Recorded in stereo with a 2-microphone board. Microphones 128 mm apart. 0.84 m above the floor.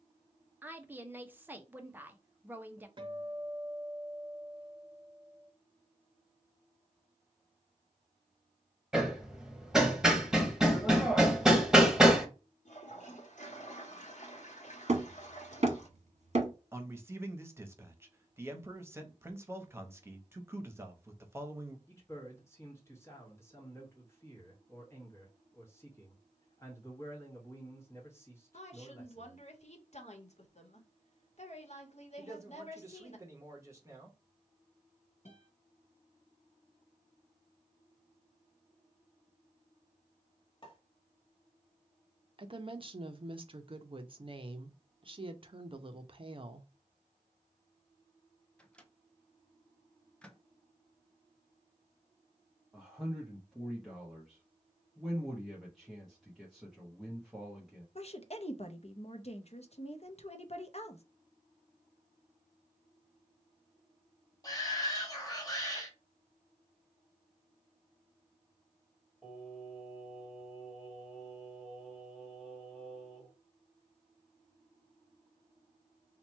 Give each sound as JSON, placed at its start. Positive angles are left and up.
{"t": 0.6, "sound": "a woman speaking", "side_deg": -15, "distance_m": 0.6}
{"t": 3.0, "sound": "a guitar", "side_deg": -40, "distance_m": 0.6}
{"t": 8.9, "sound": "hammering", "side_deg": -5, "distance_m": 0.9}
{"t": 12.7, "sound": "a toilet flushing", "side_deg": 75, "distance_m": 1.0}
{"t": 14.9, "sound": "hammering", "side_deg": -60, "distance_m": 1.1}
{"t": 16.7, "sound": "a man speaking", "side_deg": -20, "distance_m": 0.7}
{"t": 21.9, "sound": "a man speaking", "side_deg": 20, "distance_m": 1.5}
{"t": 28.5, "sound": "a woman speaking", "side_deg": 60, "distance_m": 1.0}
{"t": 32.2, "sound": "a man speaking", "side_deg": -25, "distance_m": 1.1}
{"t": 35.2, "sound": "a guitar", "side_deg": 65, "distance_m": 1.5}
{"t": 40.6, "sound": "a pop", "side_deg": 45, "distance_m": 1.3}
{"t": 42.4, "sound": "a woman speaking", "side_deg": -45, "distance_m": 0.6}
{"t": 48.6, "sound": "a microwave", "side_deg": 10, "distance_m": 0.6}
{"t": 52.7, "sound": "a man speaking", "side_deg": 0, "distance_m": 0.8}
{"t": 58.0, "sound": "a woman speaking", "side_deg": 55, "distance_m": 0.6}
{"t": 64.4, "sound": "a shout", "side_deg": 30, "distance_m": 1.4}
{"t": 69.2, "sound": "singing", "side_deg": 5, "distance_m": 1.7}